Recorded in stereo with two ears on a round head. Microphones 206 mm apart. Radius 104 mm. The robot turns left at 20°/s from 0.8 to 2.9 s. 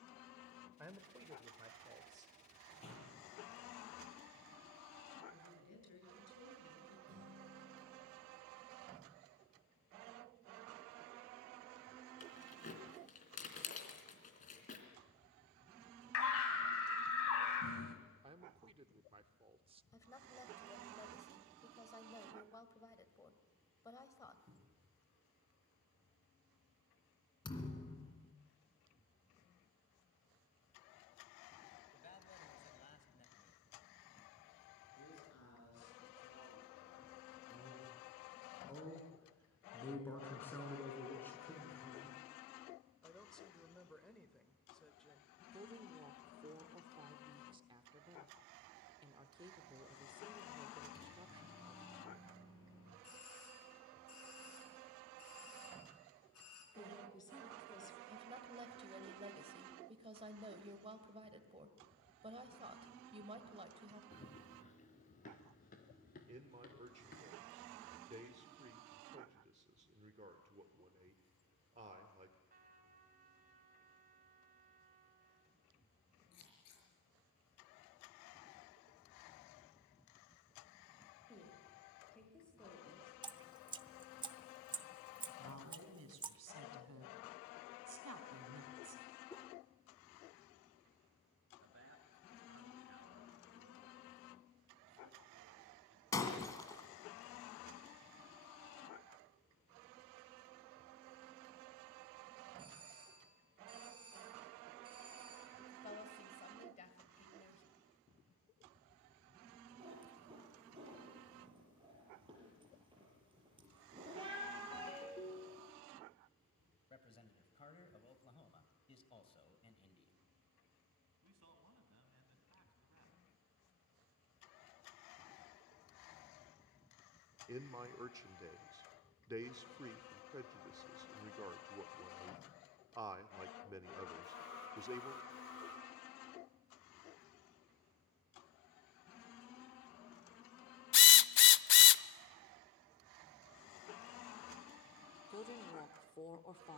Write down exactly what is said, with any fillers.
I am acquainted with my pets. I am acquainted with my faults. I've not left you any legacy because I know you're well provided for, but I thought... No barking sounded over what she couldn't hear. I don't seem to remember anything, said Jin. Children walk four or five weeks after birth and are capable of a single vocal instruction I've not left you any legacy because I know you're well provided for, but I thought you might like to help me. In my urgent days, days free prejudices in regard to what one ate, I, like Here, take this slowly. While her mistress said to her, stop your nuts. Representative Carter of Oklahoma is also an Indian. We saw one of them and in fact the rabbit. In my urchin days, days free from prejudices in regard to what one ate, I, like many others, was able to Children walk four or five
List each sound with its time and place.
0.8 s a man speaking: 10° right, 1.3 m; by 2.3 s 40° right, 1.3 m
2.7 s a door slam: 30° left (ahead or behind), 7 m; by 3.3 s 25° left (ahead or behind), 7 m
5.3 s a woman speaking: 75° left (ahead or behind), 8 m
7.1 s a guitar: 60° right (ahead or behind), 8.5 m
12.2 s keys jangling: 35° left (ahead or behind), 3.5 m
16.1 s a scream: 65° left (ahead or behind), 3 m
18.2 s a man speaking: 25° right (ahead or behind), 0.9 m
19.9 s a woman speaking: 15° left (ahead or behind), 2.5 m
24.5 s a cupboard door: 30° right (ahead or behind), 4.5 m
27.4 s a thud: 20° left (ahead or behind), 2.0 m
31.9 s a man speaking: 40° left (ahead or behind), 2.5 m
35.0 s a man speaking: 80° left, 6.5 m
37.5 s a man speaking: 10° left (ahead or behind), 6 m
43.0 s a woman speaking: 5° left (ahead or behind), 1.3 m
45.5 s a woman speaking: 20° right (ahead or behind), 1.2 m
51.0 s a microwave: 20° left (ahead or behind), 7 m
53.0 s a doorbell: 70° left (ahead or behind), 7 m
56.8 s a woman speaking: 20° left (ahead or behind), 6.5 m
58.1 s a woman speaking: 25° right (ahead or behind), 2 m
64.1 s running footsteps: 25° left (ahead or behind), 1.8 m; by 67.3 s 40° left (ahead or behind), 5 m
66.3 s a man speaking: 30° right (ahead or behind), 1.5 m
72.5 s a trumpet: 40° right (ahead or behind), 2.5 m
76.3 s scissors: 70° left (ahead or behind), 6 m
81.3 s a woman speaking: 5° left (ahead or behind), 8.5 m
83.2 s dripping: 20° right (ahead or behind), 0.8 m
85.4 s a woman speaking: 75° right (ahead or behind), 3.5 m
89.3 s a whoosh: 15° left (ahead or behind), 0.7 m
91.6 s a man speaking: 60° right (ahead or behind), 3 m
96.1 s breaking glass: 15° left (ahead or behind), 1.7 m
102.6 s a doorbell: 20° right (ahead or behind), 6 m
105.6 s a woman speaking: 30° left (ahead or behind), 2.5 m
109.8 s a cat meowing: 20° right (ahead or behind), 6 m
114.7 s a ringtone: 25° left (ahead or behind), 1.9 m
116.9 s a man speaking: 25° left (ahead or behind), 2.5 m
121.2 s a man speaking: 70° right (ahead or behind), 3.5 m
127.5 s a man speaking: 15° right (ahead or behind), 0.7 m
134.2 s an alarm: 50° left (ahead or behind), 7 m
140.9 s a drill: 55° left (ahead or behind), 0.6 m
145.3 s a woman speaking: 25° left (ahead or behind), 1.1 m